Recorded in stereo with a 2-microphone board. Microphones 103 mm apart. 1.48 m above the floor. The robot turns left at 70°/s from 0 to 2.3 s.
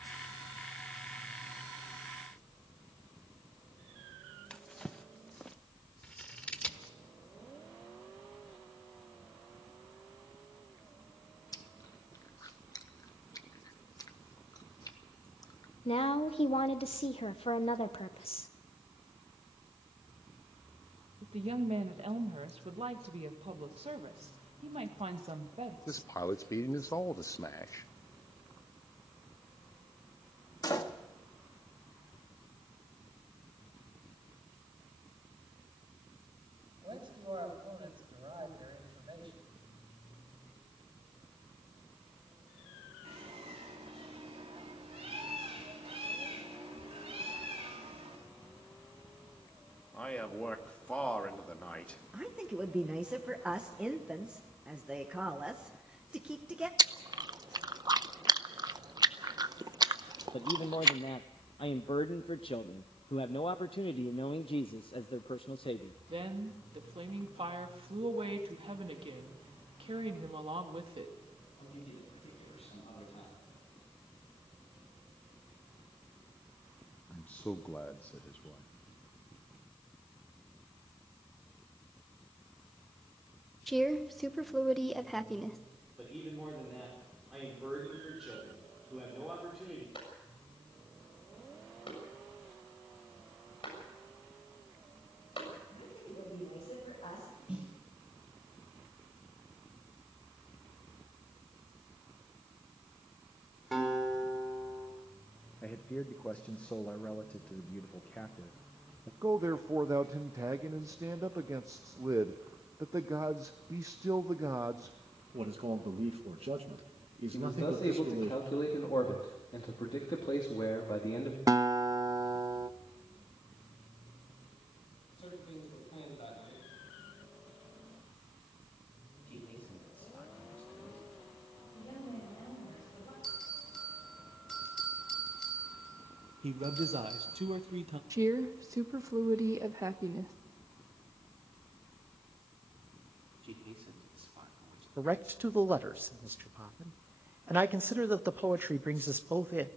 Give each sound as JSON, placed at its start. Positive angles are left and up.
{"t": 4.5, "sound": "a drawer", "side_deg": 10, "distance_m": 0.6}
{"t": 6.0, "sound": "scissors", "side_deg": 15, "distance_m": 1.7}
{"t": 11.5, "sound": "chewing", "side_deg": 40, "distance_m": 1.2}
{"t": 15.8, "sound": "a woman speaking", "side_deg": 70, "distance_m": 1.2}
{"t": 21.2, "sound": "a woman speaking", "side_deg": -85, "distance_m": 1.9}
{"t": 25.9, "sound": "a man speaking", "side_deg": 30, "distance_m": 0.7}
{"t": 30.6, "sound": "a door slam", "side_deg": 40, "distance_m": 1.4}
{"t": 36.8, "sound": "a man speaking", "side_deg": -50, "distance_m": 5.5}
{"t": 43.0, "sound": "a bird", "side_deg": -75, "distance_m": 2.5}
{"t": 49.9, "sound": "a man speaking", "side_deg": 10, "distance_m": 2.0}
{"t": 52.1, "sound": "a woman speaking", "side_deg": -10, "distance_m": 1.3}
{"t": 56.8, "sound": "chewing", "side_deg": -40, "distance_m": 0.6}
{"t": 60.3, "sound": "a man speaking", "side_deg": 60, "distance_m": 0.6}
{"t": 66.1, "sound": "a woman speaking", "side_deg": -65, "distance_m": 2.5}
{"t": 71.6, "sound": "a man speaking", "side_deg": 90, "distance_m": 9.5}
{"t": 77.1, "sound": "a man speaking", "side_deg": 15, "distance_m": 0.8}
{"t": 83.7, "sound": "a woman speaking", "side_deg": 0, "distance_m": 1.3}
{"t": 86.0, "sound": "a man speaking", "side_deg": -5, "distance_m": 5.0}
{"t": 90.0, "sound": "a clap", "side_deg": 60, "distance_m": 7.0}
{"t": 95.7, "sound": "a woman speaking", "side_deg": 85, "distance_m": 6.5}
{"t": 97.5, "sound": "a snare drum", "side_deg": -10, "distance_m": 5.5}
{"t": 103.7, "sound": "a guitar", "side_deg": 0, "distance_m": 5.0}
{"t": 105.6, "sound": "a man speaking", "side_deg": 10, "distance_m": 1.1}
{"t": 109.2, "sound": "a man speaking", "side_deg": -30, "distance_m": 0.7}
{"t": 115.3, "sound": "a man speaking", "side_deg": -75, "distance_m": 1.4}
{"t": 117.3, "sound": "a man speaking", "side_deg": 50, "distance_m": 2.5}
{"t": 121.5, "sound": "a guitar", "side_deg": -35, "distance_m": 0.7}
{"t": 125.2, "sound": "a man speaking", "side_deg": 75, "distance_m": 10.0}
{"t": 129.3, "sound": "a man speaking", "side_deg": 15, "distance_m": 9.0}
{"t": 131.6, "sound": "a woman speaking", "side_deg": 40, "distance_m": 8.5}
{"t": 133.2, "sound": "a bell", "side_deg": 5, "distance_m": 5.0}
{"t": 136.4, "sound": "a man speaking", "side_deg": -85, "distance_m": 1.0}
{"t": 138.1, "sound": "a woman speaking", "side_deg": -30, "distance_m": 1.1}
{"t": 143.4, "sound": "a man speaking", "side_deg": -70, "distance_m": 4.5}
{"t": 145.0, "sound": "a man speaking", "side_deg": -20, "distance_m": 0.8}